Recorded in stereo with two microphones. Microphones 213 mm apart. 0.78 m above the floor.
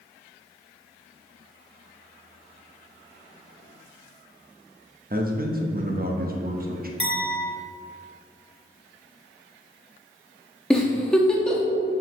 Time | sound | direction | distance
5.1 | a man speaking | 40° right (ahead or behind) | 0.8 m
7.0 | a clink | 70° left (ahead or behind) | 1.4 m
10.7 | a giggle | 5° left (ahead or behind) | 0.9 m